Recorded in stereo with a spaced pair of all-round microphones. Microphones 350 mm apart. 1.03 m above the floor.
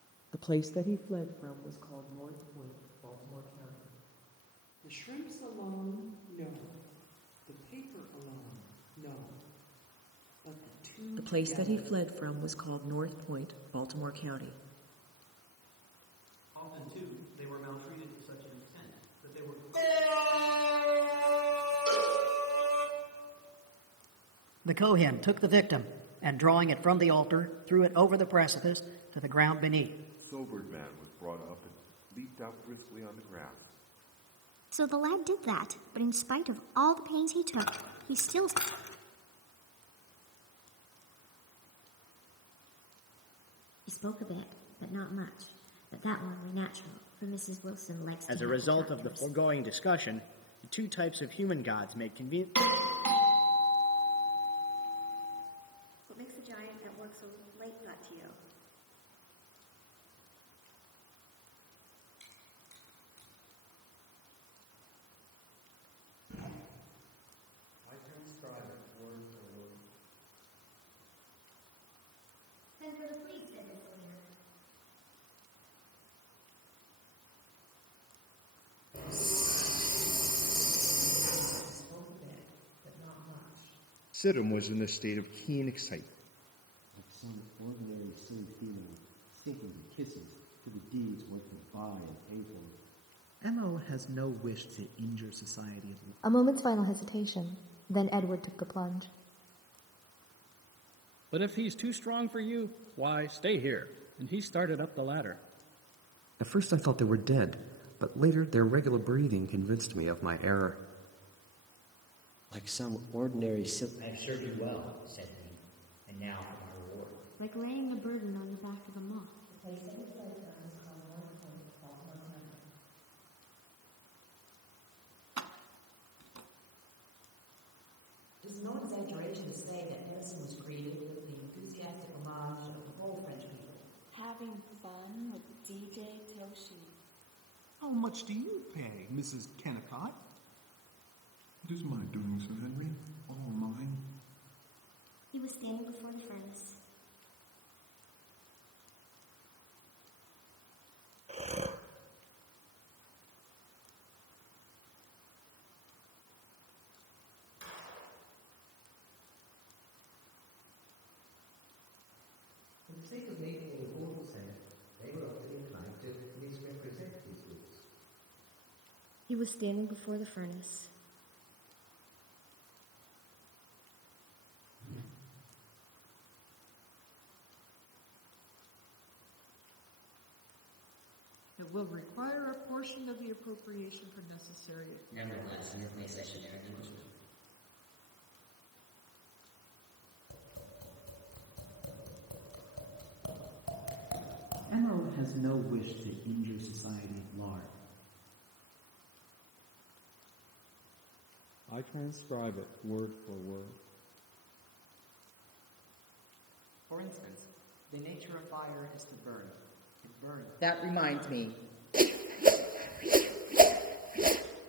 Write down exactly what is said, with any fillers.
The place that he fled from was called North Point, Baltimore County. The shrimps alone, no. The paper alone, no. But the two The place together. that he fled from was called North Point, Baltimore County. Often, too, they were maltreated to such an extent that they were... The Kohen took the victim, and drawing it from the altar, threw it over the precipice to the ground beneath. A sobered man was brought up and leaped out briskly on the grass. So the lad did that, but in spite of all the pains he took, he still... He spoke a bit, but not much. But that one was natural, for Missus Wilson likes to... As a result of the foregoing discussion, the two types of human gods made convenient... What makes the giant that works so late got to you? I transcribe it word for word. Send for the priest, said the Siddim was in a state of keen excitement. Like some ordinary silly feeling, sinking kisses to the deeds one can buy and pay for. Emma has no wish to injure society. A moment's final hesitation, then Edward took the plunge. But if he's too strong for you, why, stay here. And he started up the ladder. At first I thought they were dead, but later their regular breathing convinced me of my error. Like some ordinary silly... I have served you well, said he, and now for my reward. Like laying the burden on the back of a moth. The place that he fled from was called North Point, Baltimore County. It is no exaggeration to say that Harrison was created with the enthusiastic homage of the whole French people. Having fun with D J Toshi. How much do you pay, Missus Kennicott? It is my doing, Sir Henry. All mine. He was standing before the furnace. For the sake of making a horrible sense, they were often inclined to misrepresent these rules. He was standing before the furnace. It will require a portion of the appropriation for necessary. Nevertheless, in your place I should acknowledge me. Emerald has no wish to injure society at large. I transcribe it word for word. For instance, the nature of fire is to burn. It burns. That reminds me.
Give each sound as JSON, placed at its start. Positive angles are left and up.
{"t": 0.3, "sound": "a woman speaking", "side_deg": 10, "distance_m": 0.6}
{"t": 4.8, "sound": "a woman speaking", "side_deg": 25, "distance_m": 3.5}
{"t": 11.2, "sound": "a woman speaking", "side_deg": -40, "distance_m": 1.1}
{"t": 16.6, "sound": "a man speaking", "side_deg": 55, "distance_m": 4.0}
{"t": 19.7, "sound": "a shout", "side_deg": 75, "distance_m": 5.0}
{"t": 21.9, "sound": "a cowbell", "side_deg": 65, "distance_m": 6.0}
{"t": 24.6, "sound": "a man speaking", "side_deg": -70, "distance_m": 0.6}
{"t": 30.2, "sound": "a man speaking", "side_deg": -5, "distance_m": 1.9}
{"t": 34.7, "sound": "a woman speaking", "side_deg": -50, "distance_m": 0.6}
{"t": 37.5, "sound": "a dropped coin", "side_deg": 55, "distance_m": 1.0}
{"t": 43.9, "sound": "a woman speaking", "side_deg": 40, "distance_m": 0.9}
{"t": 48.3, "sound": "a man speaking", "side_deg": 35, "distance_m": 0.5}
{"t": 52.5, "sound": "a doorbell", "side_deg": -55, "distance_m": 3.5}
{"t": 56.1, "sound": "a woman speaking", "side_deg": -35, "distance_m": 2.5}
{"t": 62.2, "sound": "chewing", "side_deg": 65, "distance_m": 6.0}
{"t": 66.3, "sound": "a door slam", "side_deg": -30, "distance_m": 9.0}
{"t": 67.8, "sound": "a man speaking", "side_deg": -25, "distance_m": 6.0}
{"t": 72.8, "sound": "a woman speaking", "side_deg": -25, "distance_m": 10.0}
{"t": 78.9, "sound": "a hiss", "side_deg": 25, "distance_m": 4.5}
{"t": 81.7, "sound": "a woman speaking", "side_deg": -25, "distance_m": 5.0}
{"t": 84.1, "sound": "a man speaking", "side_deg": 25, "distance_m": 0.6}
{"t": 86.9, "sound": "a man speaking", "side_deg": -85, "distance_m": 1.1}
{"t": 93.4, "sound": "a man speaking", "side_deg": -40, "distance_m": 1.0}
{"t": 96.2, "sound": "a woman speaking", "side_deg": 10, "distance_m": 0.7}
{"t": 101.3, "sound": "a man speaking", "side_deg": -30, "distance_m": 0.5}
{"t": 106.4, "sound": "a man speaking", "side_deg": -50, "distance_m": 0.7}
{"t": 112.5, "sound": "a man speaking", "side_deg": 0, "distance_m": 1.4}
{"t": 114.0, "sound": "a man speaking", "side_deg": 25, "distance_m": 4.5}
{"t": 117.4, "sound": "a woman speaking", "side_deg": 50, "distance_m": 1.3}
{"t": 119.5, "sound": "a woman speaking", "side_deg": -10, "distance_m": 5.5}
{"t": 125.4, "sound": "keys jangling", "side_deg": -50, "distance_m": 0.8}
{"t": 128.4, "sound": "a woman speaking", "side_deg": -45, "distance_m": 5.5}
{"t": 134.1, "sound": "a woman speaking", "side_deg": -15, "distance_m": 2.0}
{"t": 137.8, "sound": "a man speaking", "side_deg": -60, "distance_m": 0.8}
{"t": 141.6, "sound": "a man speaking", "side_deg": -55, "distance_m": 1.8}
{"t": 145.3, "sound": "a woman speaking", "side_deg": 55, "distance_m": 2.0}
{"t": 151.3, "sound": "breathing", "side_deg": -20, "distance_m": 0.7}
{"t": 157.6, "sound": "a gunshot", "side_deg": -35, "distance_m": 4.0}
{"t": 162.9, "sound": "a man speaking", "side_deg": -40, "distance_m": 4.5}
{"t": 169.3, "sound": "a woman speaking", "side_deg": -35, "distance_m": 0.9}
{"t": 174.8, "sound": "a whoosh", "side_deg": -35, "distance_m": 1.3}
{"t": 181.6, "sound": "a woman speaking", "side_deg": 45, "distance_m": 1.3}
{"t": 185.1, "sound": "a man speaking", "side_deg": 30, "distance_m": 8.5}
{"t": 190.3, "sound": "tapping", "side_deg": 70, "distance_m": 4.0}
{"t": 194.7, "sound": "a man speaking", "side_deg": -50, "distance_m": 1.7}
{"t": 201.7, "sound": "a man speaking", "side_deg": 20, "distance_m": 0.7}
{"t": 206.9, "sound": "a man speaking", "side_deg": -70, "distance_m": 1.9}
{"t": 210.6, "sound": "a woman speaking", "side_deg": 25, "distance_m": 1.5}
{"t": 211.9, "sound": "a whoosh", "side_deg": -25, "distance_m": 0.8}